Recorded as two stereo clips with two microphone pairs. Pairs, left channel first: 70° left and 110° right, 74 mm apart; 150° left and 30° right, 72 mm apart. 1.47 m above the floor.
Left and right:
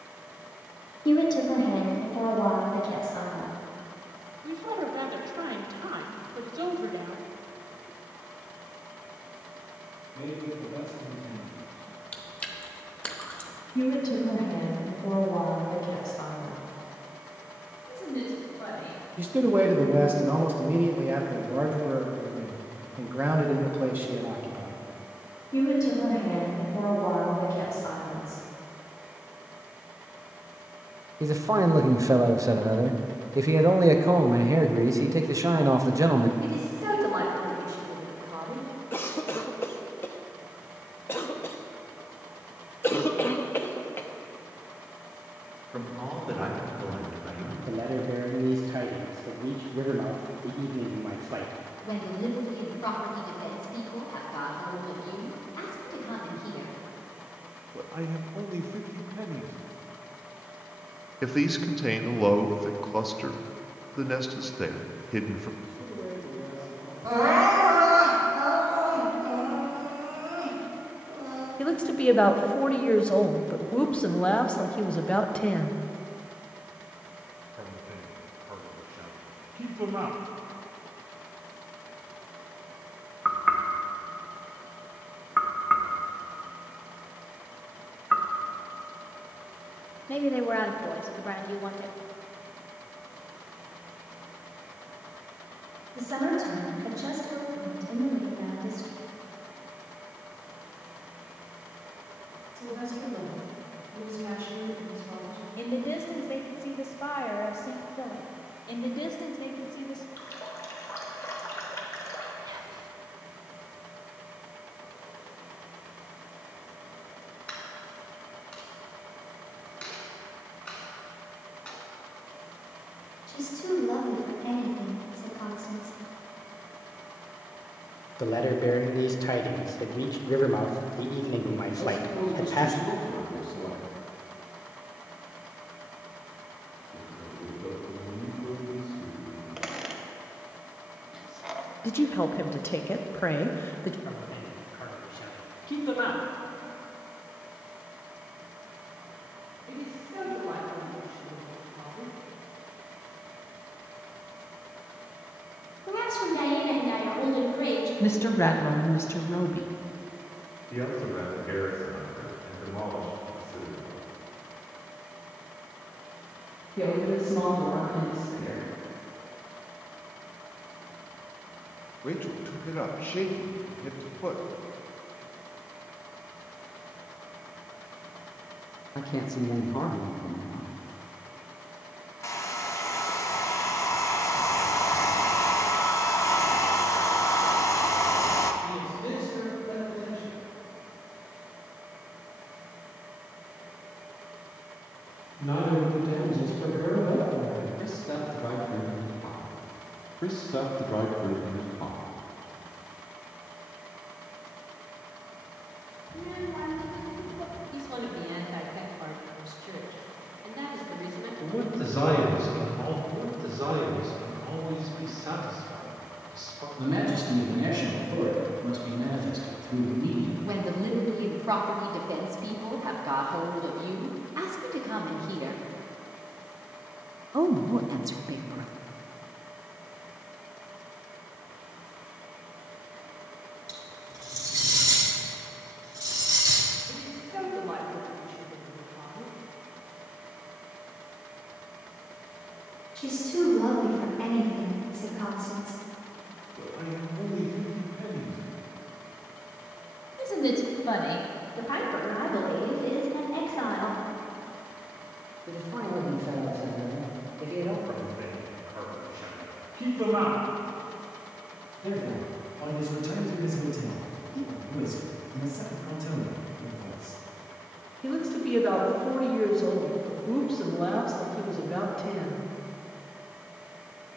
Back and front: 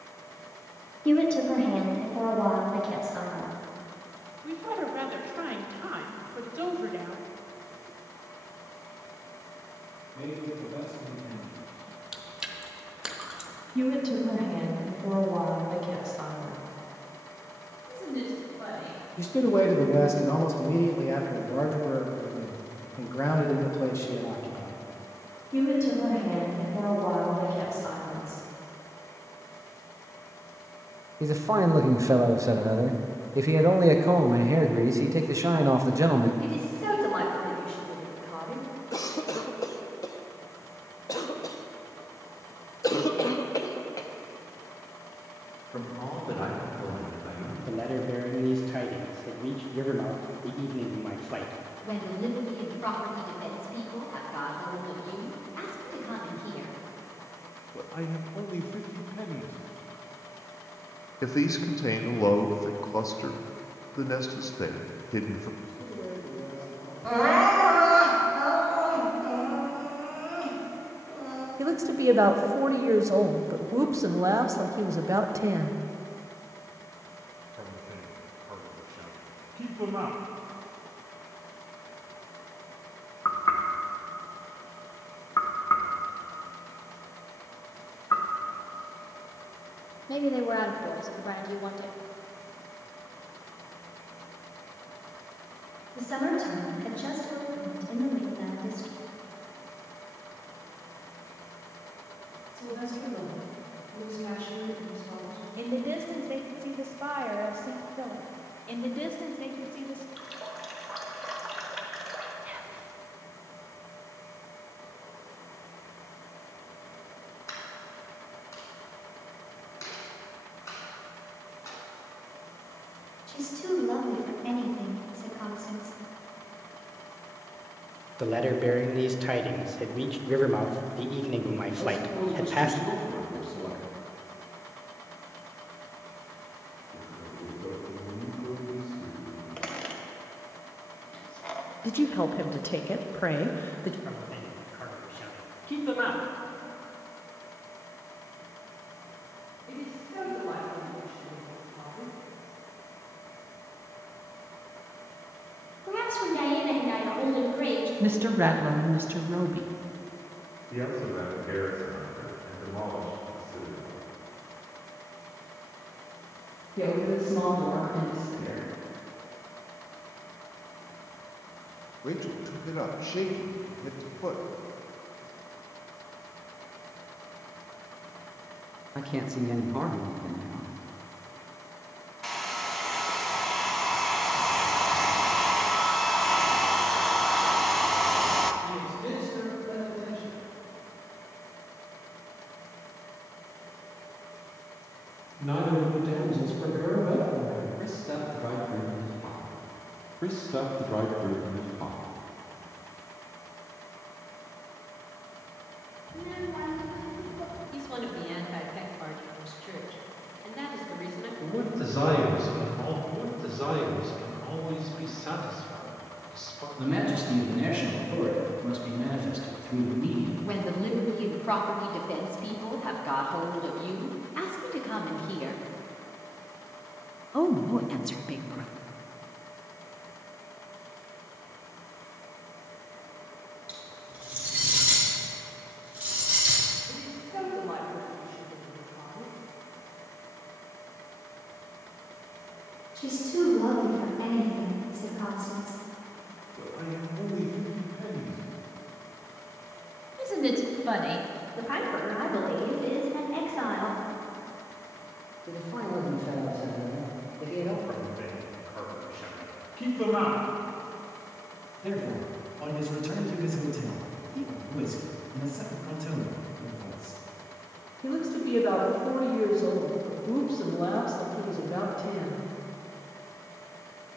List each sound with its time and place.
1.1 s a woman speaking: 75° left, 1.0 m; by 3.5 s 55° left, 3 m
4.4 s a woman speaking: 90° right, 0.9 m
10.1 s a man speaking: 105° left, 1.9 m
12.1 s chewing: 30° left, 0.8 m
13.8 s a woman speaking: 55° left, 1.7 m
17.9 s a woman speaking: 115° left, 3 m
19.2 s a man speaking: 165° right, 0.8 m
25.5 s a woman speaking: 100° left, 3 m
31.2 s a man speaking: 70° right, 0.6 m
36.4 s a woman speaking: 140° right, 1.7 m
38.9 s a cough: 125° left, 0.6 m
45.7 s a man speaking: 165° left, 1.7 m
47.6 s a man speaking: 125° right, 0.6 m
51.8 s a woman speaking: 95° left, 1.6 m
57.7 s a man speaking: 155° right, 0.6 m
61.2 s a man speaking: 165° left, 0.5 m
65.6 s a man speaking: 175° left, 2 m
67.0 s crying: 130° right, 2.5 m
71.6 s a woman speaking: straight ahead, 0.6 m
77.6 s a man speaking: 65° right, 0.7 m
83.2 s knocking: 165° left, 0.8 m
90.1 s a woman speaking: 130° left, 0.6 m
96.0 s a woman speaking: 140° right, 1.9 m
102.5 s a woman speaking: 155° right, 3 m
105.6 s a woman speaking: 20° left, 0.6 m
108.7 s a woman speaking: 80° left, 0.8 m
110.2 s a running tap: 55° left, 0.9 m
112.4 s whispering: 95° right, 0.8 m
117.5 s a dropped coin: 140° left, 2.0 m
123.3 s a woman speaking: 65° left, 1.6 m
128.2 s a man speaking: 50° left, 0.7 m
131.8 s a man speaking: 65° left, 1.7 m
136.9 s a man speaking: 120° left, 1.4 m
139.6 s a squeak: 170° right, 0.7 m
141.8 s a woman speaking: 105° left, 0.5 m
144.1 s a man speaking: 85° left, 1.3 m
149.7 s a woman speaking: 150° right, 2 m
155.9 s a woman speaking: 85° left, 2 m
158.0 s a woman speaking: 20° left, 0.8 m
160.7 s a man speaking: 120° left, 3 m
166.8 s a woman speaking: 120° left, 1.5 m
172.0 s a man speaking: 130° left, 0.8 m
178.9 s a man speaking: 45° left, 0.8 m
182.2 s a hair dryer: 55° left, 0.5 m
188.6 s a man speaking: 95° left, 2.5 m
195.4 s a man speaking: 70° left, 2.5 m
197.8 s a man speaking: 100° left, 1.2 m
200.2 s a man speaking: 80° left, 0.8 m
206.1 s a child speaking: 115° left, 2 m
207.7 s a woman speaking: 130° right, 1.6 m
211.4 s a man speaking: 115° left, 2 m
213.0 s a man speaking: 130° right, 1.6 m
216.8 s a man speaking: 105° right, 2.0 m
220.4 s a woman speaking: 145° right, 1.0 m
227.3 s a woman speaking: 125° right, 0.6 m
233.7 s cutlery clinking: 90° right, 1.6 m
236.9 s a woman speaking: 175° left, 1.5 m
242.9 s a woman speaking: 145° left, 3 m
246.6 s a man speaking: 115° left, 2.5 m
250.2 s a woman speaking: 50° left, 1.2 m
251.6 s a woman speaking: 85° left, 1.7 m
255.5 s a man speaking: 160° right, 2 m
257.9 s a man speaking: 140° right, 1.7 m
261.8 s a man speaking: 65° left, 2 m
268.0 s a woman speaking: 155° left, 1.6 m